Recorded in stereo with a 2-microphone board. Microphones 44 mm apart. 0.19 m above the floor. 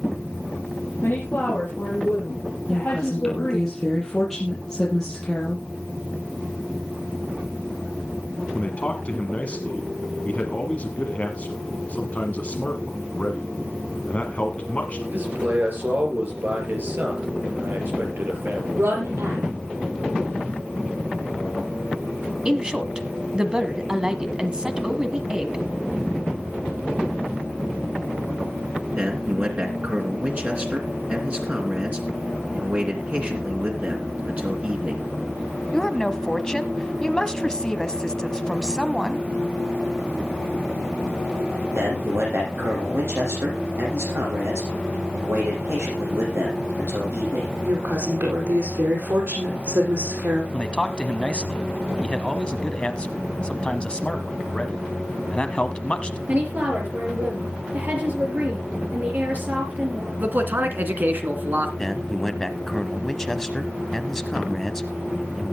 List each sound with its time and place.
1.0 s a woman speaking: 55° left (ahead or behind), 6.5 m; by 3.7 s 35° left (ahead or behind), 5 m
2.7 s a woman speaking: 10° left (ahead or behind), 5 m
8.5 s a man speaking: 35° left (ahead or behind), 1.3 m
15.1 s a man speaking: 50° right (ahead or behind), 4 m
18.7 s a woman speaking: 75° right (ahead or behind), 6.5 m
22.4 s a woman speaking: 20° right (ahead or behind), 1.4 m
29.0 s a man speaking: 40° right (ahead or behind), 2.5 m
35.7 s a woman speaking: 15° left (ahead or behind), 1.1 m
41.8 s a man speaking: 80° right, 6.5 m
47.6 s a woman speaking: 65° right (ahead or behind), 7.5 m
50.5 s a man speaking: 20° left (ahead or behind), 1.1 m
56.3 s a woman speaking: 40° right (ahead or behind), 4.5 m
60.2 s a man speaking: 50° right (ahead or behind), 2 m
61.8 s a man speaking: 10° left (ahead or behind), 1.1 m